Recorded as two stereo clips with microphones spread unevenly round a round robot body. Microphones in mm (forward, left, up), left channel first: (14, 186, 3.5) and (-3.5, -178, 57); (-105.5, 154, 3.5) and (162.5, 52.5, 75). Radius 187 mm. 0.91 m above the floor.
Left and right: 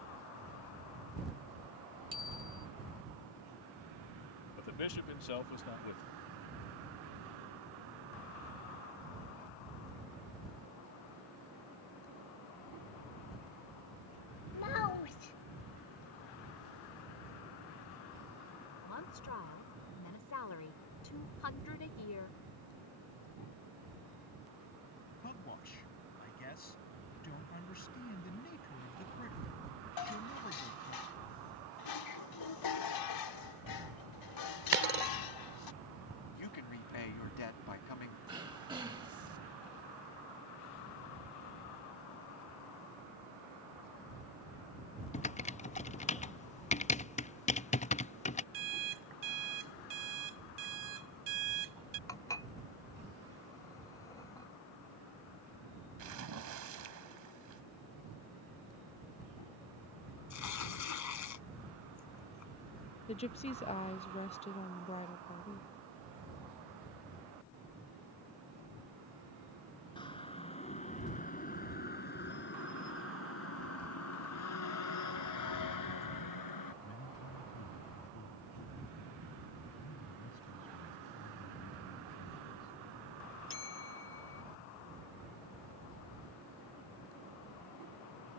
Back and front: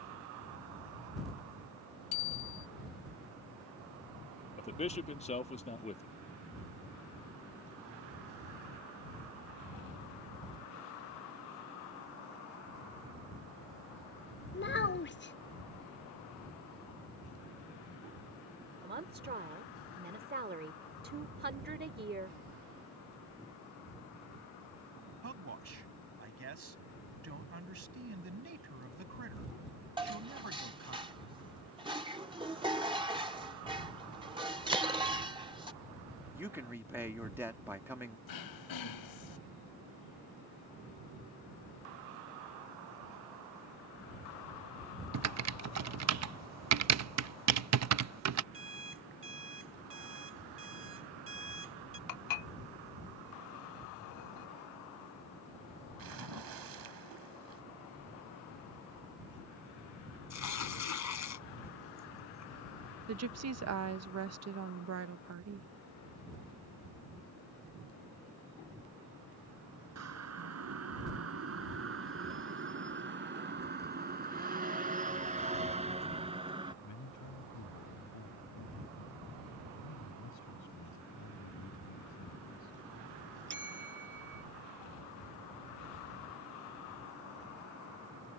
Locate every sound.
2.1 s a bicycle bell: 170° right
4.6 s a man speaking: 95° left
14.5 s a child speaking: 105° left
18.8 s a woman speaking: 40° left
25.2 s a man speaking: 20° left
30.0 s dishes clattering: 55° left
34.7 s a dropped coin: 65° right
36.4 s a man speaking: 65° left
38.3 s throat clearing: 170° right
45.1 s typing on a keyboard: 20° left
48.5 s an alarm clock: 75° right
52.1 s dishes clattering: 165° left
56.0 s a splash: 50° right
60.3 s tearing paper: 135° left
63.1 s a woman speaking: 20° left
70.0 s a siren: 10° left; by 76.7 s 50° left
76.8 s a man speaking: 140° left
83.5 s a bell: 30° left